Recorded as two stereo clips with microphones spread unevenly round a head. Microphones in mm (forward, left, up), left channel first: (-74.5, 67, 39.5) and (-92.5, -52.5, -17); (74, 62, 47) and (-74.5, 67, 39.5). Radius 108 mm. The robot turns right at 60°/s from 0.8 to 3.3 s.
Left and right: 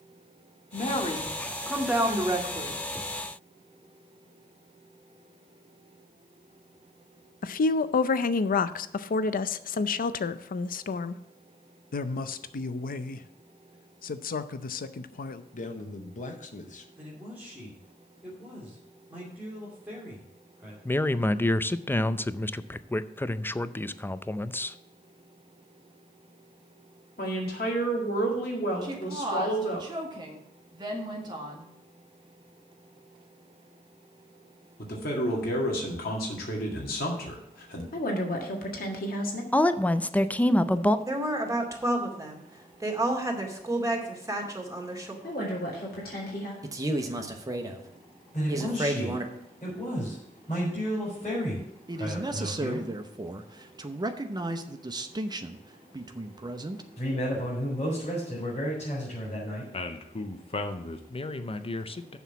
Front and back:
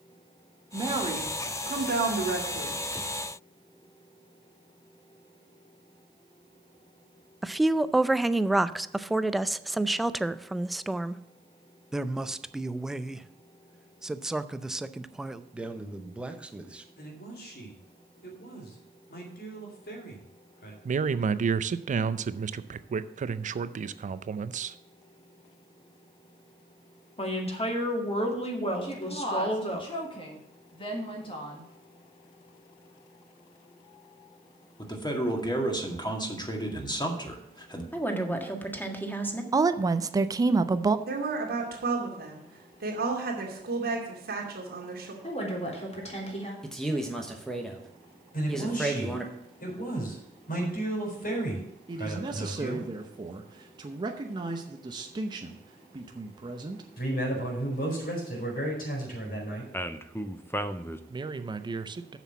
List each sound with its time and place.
0.7 s a woman speaking: 115° left, 1.8 m; by 2.8 s 125° right, 1.8 m
7.4 s a woman speaking: 90° left, 0.5 m
11.9 s a man speaking: 95° left, 0.6 m
15.5 s a man speaking: 100° left, 1.2 m
17.0 s a man speaking: 25° right, 2.5 m
20.9 s a man speaking: 175° left, 0.5 m
27.2 s a woman speaking: 45° left, 2 m
28.8 s a woman speaking: 60° right, 1.8 m
34.8 s a man speaking: 60° left, 2 m
37.9 s a woman speaking: 75° left, 1.7 m
39.5 s a woman speaking: 160° right, 0.5 m
41.1 s a woman speaking: 160° right, 2.5 m
45.2 s a woman speaking: 40° left, 3.5 m
46.6 s a man speaking: 90° right, 1.1 m
48.3 s a man speaking: 20° left, 4.5 m
51.9 s a man speaking: 125° right, 0.8 m
57.0 s a man speaking: 20° left, 4.5 m
59.7 s a man speaking: 50° left, 0.6 m
61.1 s a man speaking: 135° left, 0.7 m